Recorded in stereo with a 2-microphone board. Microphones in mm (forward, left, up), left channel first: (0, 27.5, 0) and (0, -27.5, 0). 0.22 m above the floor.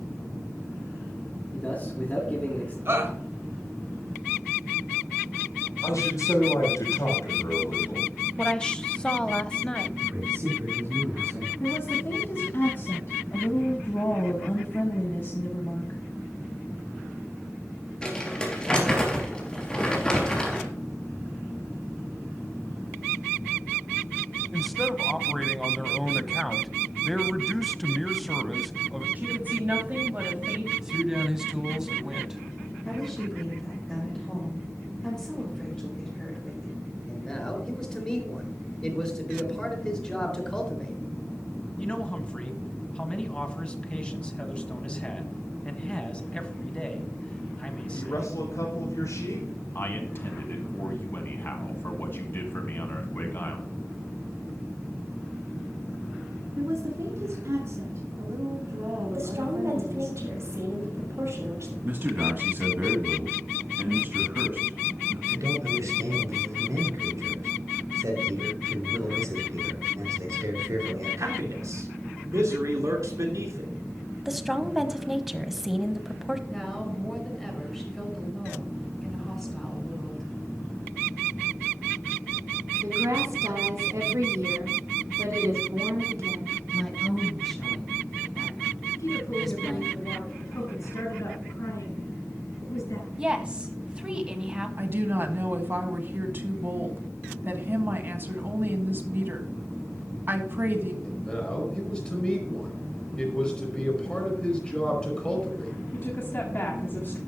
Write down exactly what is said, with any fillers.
Thus, without giving an excuse. Ah! I should so like to talk to her a little. What I sh saw last night. Great secret is you, sir. There was the faintest accent, a little withdrawal of unfriendliness in the remark. Instead of operating on their own account, they are reduced to mere servants of... She could see nothing but a face. Threw down his tools and went. How does she leave that gun at home? I'm so afraid she'll get hurt with it. And now he was to meet one. It was to be a part of his job to cultivate. You know, Humphrey, how many offers Patience Heatherstone has had, and has every day. I may say. You rustle a couple of your sheep? I intended it for you anyhow, for what you did for me on Earthquake Island. There was the faintest accent, a little drawl. The strong men's nature is seen in the proportion which... Mister Darcy said very little, and Mister Hurst. I don't understand the human creatures, said Peter to little Missus Peter, as they stared fearfully at happiness. Misery lurks beneath it. The strong bent of nature is seen in the proportion... Now, more than ever, she felt alone in a hostile world. The grass dies every year, but it is born again. My own child. Peter pulled his blanket out of the coat and started up crying. What was that? Yes, three anyhow. I do not know if I were here too bold, that him I answered only in this meter. I pray thee. And now it was to meet one. It was to be a part of his job to cultivate. He took a step back as if...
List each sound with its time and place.
1.5 s a man speaking: 30° left (ahead or behind), 2.5 m
2.9 s a shout: 45° right (ahead or behind), 3 m
5.8 s a man speaking: 80° left, 7 m
8.4 s a woman speaking: 20° left (ahead or behind), 0.9 m
10.0 s a man speaking: 50° right (ahead or behind), 3 m
11.6 s a woman speaking: 45° left (ahead or behind), 1.6 m
18.0 s crumpling: 20° left (ahead or behind), 3.5 m
24.5 s a man speaking: 5° left (ahead or behind), 1.1 m
29.1 s a woman speaking: 35° right (ahead or behind), 1.7 m
30.8 s a man speaking: 10° right (ahead or behind), 1.4 m
32.9 s a woman speaking: 10° left (ahead or behind), 7 m
37.1 s a man speaking: 15° left (ahead or behind), 4 m
41.8 s a man speaking: 20° left (ahead or behind), 1.5 m
47.9 s a man speaking: 75° left (ahead or behind), 5.5 m
49.8 s a man speaking: 45° left (ahead or behind), 1.6 m
56.6 s a woman speaking: 60° right (ahead or behind), 3 m
59.1 s a woman speaking: 60° right (ahead or behind), 6.5 m
61.8 s a man speaking: 40° right (ahead or behind), 1.7 m
65.3 s a man speaking: 70° right (ahead or behind), 4.5 m
71.2 s a man speaking: 65° right (ahead or behind), 3 m
74.2 s a woman speaking: 5° right (ahead or behind), 1.1 m
76.5 s a woman speaking: 10° left (ahead or behind), 4.5 m
82.8 s a woman speaking: 70° right (ahead or behind), 3.5 m
86.7 s a woman speaking: 10° left (ahead or behind), 3 m
89.0 s a woman speaking: 70° left (ahead or behind), 6 m
93.2 s a woman speaking: 20° right (ahead or behind), 1.4 m
94.8 s a woman speaking: 40° right (ahead or behind), 1.5 m
101.0 s a man speaking: 20° left (ahead or behind), 5 m
105.9 s a woman speaking: 45° left (ahead or behind), 2 m